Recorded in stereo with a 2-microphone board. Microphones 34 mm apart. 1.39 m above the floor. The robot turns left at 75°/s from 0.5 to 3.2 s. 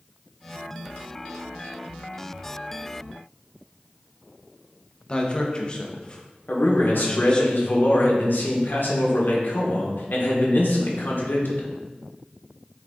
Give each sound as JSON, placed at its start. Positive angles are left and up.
{"t": 5.1, "sound": "a man speaking", "side_deg": 30, "distance_m": 0.8}
{"t": 6.5, "sound": "a man speaking", "side_deg": 85, "distance_m": 1.1}